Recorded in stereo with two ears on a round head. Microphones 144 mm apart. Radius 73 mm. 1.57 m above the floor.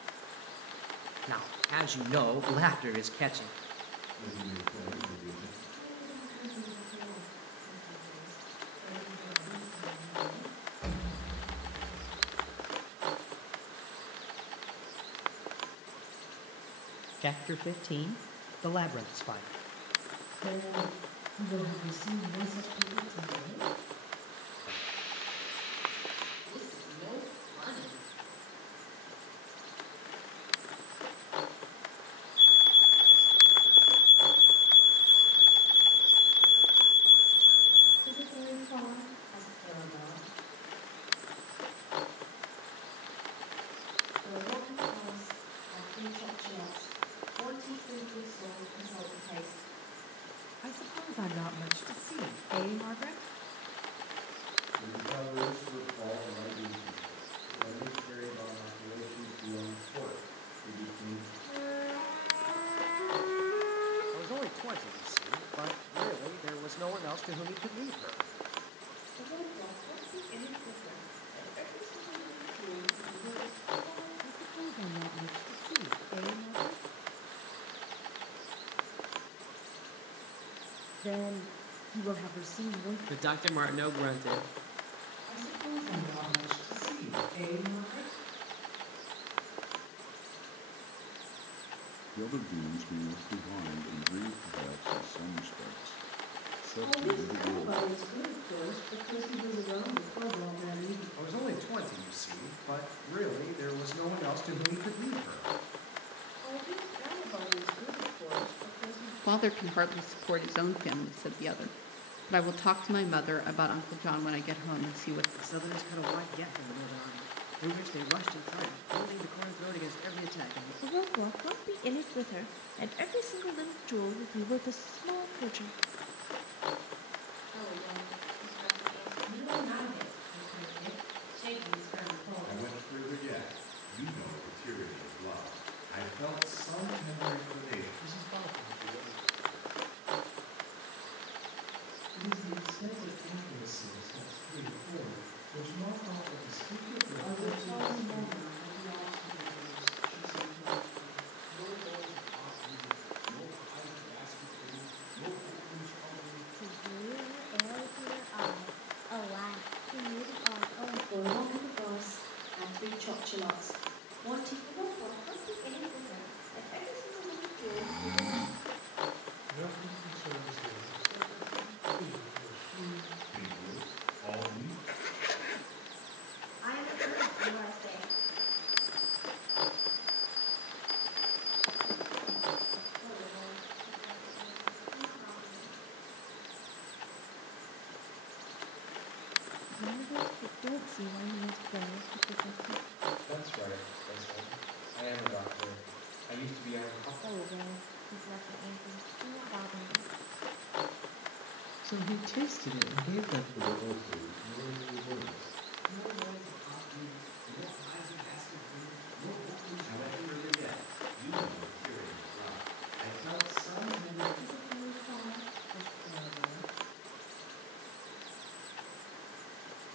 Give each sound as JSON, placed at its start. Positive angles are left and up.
{"t": 1.3, "sound": "a man speaking", "side_deg": -80, "distance_m": 0.8}
{"t": 4.2, "sound": "a man speaking", "side_deg": 10, "distance_m": 6.5}
{"t": 5.6, "sound": "a woman speaking", "side_deg": -80, "distance_m": 9.0}
{"t": 10.8, "sound": "an explosion", "side_deg": 0, "distance_m": 2.5}
{"t": 17.2, "sound": "a man speaking", "side_deg": 30, "distance_m": 0.5}
{"t": 20.4, "sound": "a woman speaking", "side_deg": 30, "distance_m": 6.0}
{"t": 24.7, "sound": "a hiss", "side_deg": 10, "distance_m": 7.0}
{"t": 26.5, "sound": "a woman speaking", "side_deg": -30, "distance_m": 4.5}
{"t": 32.4, "sound": "a fire alarm", "side_deg": -25, "distance_m": 2.0}
{"t": 38.1, "sound": "a woman speaking", "side_deg": 45, "distance_m": 3.0}
{"t": 44.2, "sound": "a woman speaking", "side_deg": -20, "distance_m": 7.5}
{"t": 50.6, "sound": "a woman speaking", "side_deg": 10, "distance_m": 1.1}
{"t": 54.8, "sound": "a man speaking", "side_deg": -20, "distance_m": 7.0}
{"t": 61.5, "sound": "a flute", "side_deg": 65, "distance_m": 2.0}
{"t": 64.1, "sound": "a man speaking", "side_deg": -20, "distance_m": 0.8}
{"t": 69.2, "sound": "a woman speaking", "side_deg": 60, "distance_m": 3.5}
{"t": 74.2, "sound": "a woman speaking", "side_deg": 40, "distance_m": 0.6}
{"t": 81.0, "sound": "a woman speaking", "side_deg": 0, "distance_m": 1.2}
{"t": 83.1, "sound": "a man speaking", "side_deg": -85, "distance_m": 0.8}
{"t": 85.3, "sound": "a woman speaking", "side_deg": -45, "distance_m": 4.5}
{"t": 92.2, "sound": "a man speaking", "side_deg": 45, "distance_m": 0.8}
{"t": 96.8, "sound": "a woman speaking", "side_deg": 75, "distance_m": 2.0}
{"t": 101.2, "sound": "a man speaking", "side_deg": 75, "distance_m": 1.8}
{"t": 106.4, "sound": "a woman speaking", "side_deg": 10, "distance_m": 3.0}
{"t": 109.2, "sound": "a woman speaking", "side_deg": 60, "distance_m": 0.6}
{"t": 115.4, "sound": "a man speaking", "side_deg": 85, "distance_m": 1.0}
{"t": 120.8, "sound": "a woman speaking", "side_deg": 60, "distance_m": 0.6}
{"t": 127.5, "sound": "a woman speaking", "side_deg": 80, "distance_m": 3.0}
{"t": 129.3, "sound": "a woman speaking", "side_deg": -75, "distance_m": 6.5}
{"t": 132.4, "sound": "a man speaking", "side_deg": 80, "distance_m": 4.5}
{"t": 138.0, "sound": "a man speaking", "side_deg": -60, "distance_m": 1.2}
{"t": 142.2, "sound": "a man speaking", "side_deg": -40, "distance_m": 7.0}
{"t": 147.2, "sound": "a woman speaking", "side_deg": 15, "distance_m": 7.0}
{"t": 151.5, "sound": "a man speaking", "side_deg": -45, "distance_m": 3.5}
{"t": 156.6, "sound": "a woman speaking", "side_deg": 15, "distance_m": 0.9}
{"t": 161.1, "sound": "a woman speaking", "side_deg": -35, "distance_m": 3.0}
{"t": 164.7, "sound": "a woman speaking", "side_deg": 20, "distance_m": 5.5}
{"t": 167.6, "sound": "snoring", "side_deg": -5, "distance_m": 1.3}
{"t": 169.5, "sound": "a man speaking", "side_deg": -65, "distance_m": 4.0}
{"t": 173.3, "sound": "a man speaking", "side_deg": -10, "distance_m": 9.0}
{"t": 174.9, "sound": "a zipper", "side_deg": 60, "distance_m": 0.7}
{"t": 176.6, "sound": "a woman speaking", "side_deg": 80, "distance_m": 4.5}
{"t": 178.1, "sound": "an alarm clock", "side_deg": 10, "distance_m": 0.8}
{"t": 183.0, "sound": "a woman speaking", "side_deg": -75, "distance_m": 9.5}
{"t": 189.7, "sound": "a woman speaking", "side_deg": 45, "distance_m": 0.7}
{"t": 193.3, "sound": "a man speaking", "side_deg": 45, "distance_m": 7.0}
{"t": 197.2, "sound": "a woman speaking", "side_deg": -35, "distance_m": 0.8}
{"t": 201.8, "sound": "a woman speaking", "side_deg": 70, "distance_m": 1.0}
{"t": 203.5, "sound": "a man speaking", "side_deg": 15, "distance_m": 2.5}
{"t": 205.9, "sound": "a man speaking", "side_deg": -85, "distance_m": 7.5}
{"t": 209.8, "sound": "a man speaking", "side_deg": -75, "distance_m": 9.5}
{"t": 214.4, "sound": "a woman speaking", "side_deg": 50, "distance_m": 1.7}